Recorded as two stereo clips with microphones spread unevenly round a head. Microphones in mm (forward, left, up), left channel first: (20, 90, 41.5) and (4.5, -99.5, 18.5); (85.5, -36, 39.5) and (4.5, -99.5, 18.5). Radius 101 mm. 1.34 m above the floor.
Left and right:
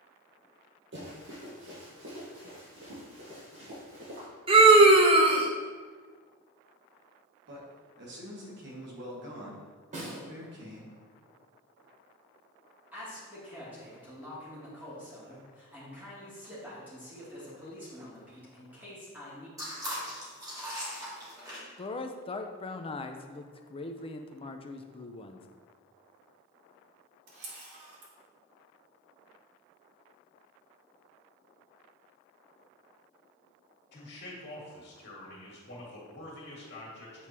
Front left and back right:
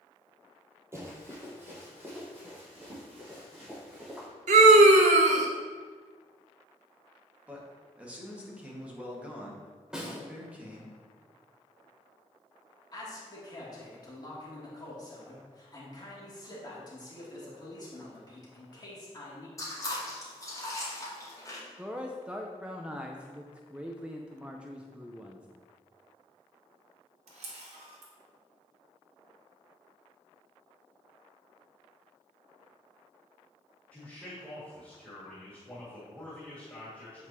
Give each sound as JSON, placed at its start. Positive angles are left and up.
{"t": 0.9, "sound": "running footsteps", "azimuth_deg": -75, "distance_m": 2.0}
{"t": 4.5, "sound": "a scream", "azimuth_deg": -160, "distance_m": 0.8}
{"t": 7.5, "sound": "a man speaking", "azimuth_deg": -65, "distance_m": 1.8}
{"t": 9.9, "sound": "a snare drum", "azimuth_deg": -50, "distance_m": 1.3}
{"t": 12.9, "sound": "a man speaking", "azimuth_deg": -15, "distance_m": 2.5}
{"t": 19.6, "sound": "chewing", "azimuth_deg": -25, "distance_m": 2.5}
{"t": 21.8, "sound": "a man speaking", "azimuth_deg": 150, "distance_m": 0.5}
{"t": 27.3, "sound": "a camera shutter", "azimuth_deg": -135, "distance_m": 1.4}
{"t": 33.9, "sound": "a man speaking", "azimuth_deg": 120, "distance_m": 1.8}